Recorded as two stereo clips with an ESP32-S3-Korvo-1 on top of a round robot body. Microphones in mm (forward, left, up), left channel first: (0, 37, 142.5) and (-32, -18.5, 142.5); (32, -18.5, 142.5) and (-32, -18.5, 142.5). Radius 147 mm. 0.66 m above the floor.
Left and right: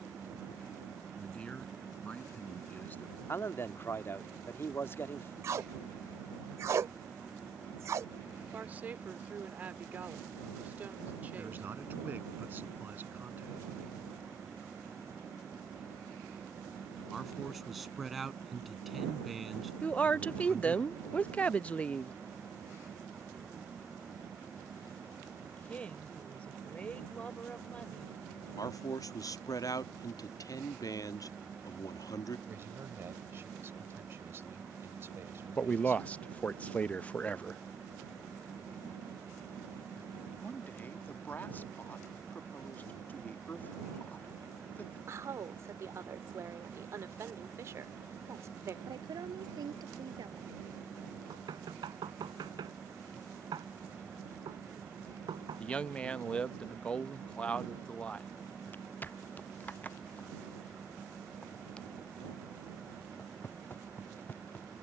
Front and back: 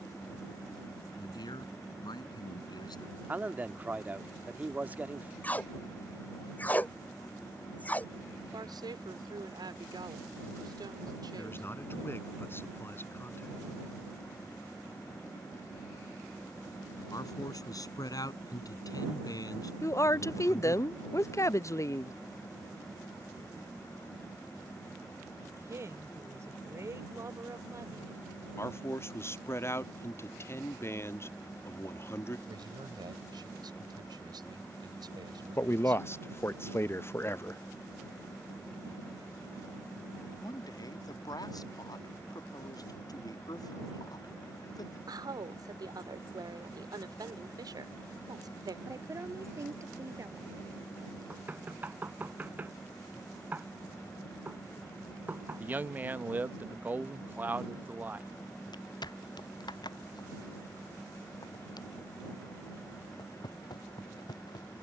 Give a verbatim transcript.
Dear, my opinion is that... Alan then cried out that he was getting far safer through an Abbey Gully than the stones and shades. There's not a twig but supplies contact. Our force was spread out into ten bands. You are to feed them with cabbage leaves. King, who was a great lover of money. Our force was spread out into ten bands of one hundred. Raising her head, she was contemptuously in his face. But we lost Fort Slater forever. One day, the brass pot proposed to the earthen pot. The oh, said the other, swearing at the unoffending Fisher. That's fair, but I put on these things to please Ellen. The young man lived in a golden cloud of delight.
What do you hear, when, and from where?
1.2 s a man speaking: 10° right; by 3.2 s 5° right
3.3 s a man speaking: 115° left
5.4 s tape being pulled: 65° right
8.5 s a woman speaking: 175° left
11.3 s a man speaking: 55° right
17.1 s a man speaking: 30° right
19.8 s a woman speaking: straight ahead
25.4 s a woman speaking: 135° left
28.6 s a man speaking: 45° left
32.5 s a man speaking: 170° right
35.6 s a man speaking: 10° left
40.4 s a woman speaking: straight ahead
45.1 s a woman speaking: 165° right
48.9 s a woman speaking: 135° right
51.3 s knocking: 115° right
55.6 s a man speaking: 130° left
58.7 s footsteps: straight ahead; by 62.0 s 15° right
63.2 s footsteps: 5° left; by 64.7 s straight ahead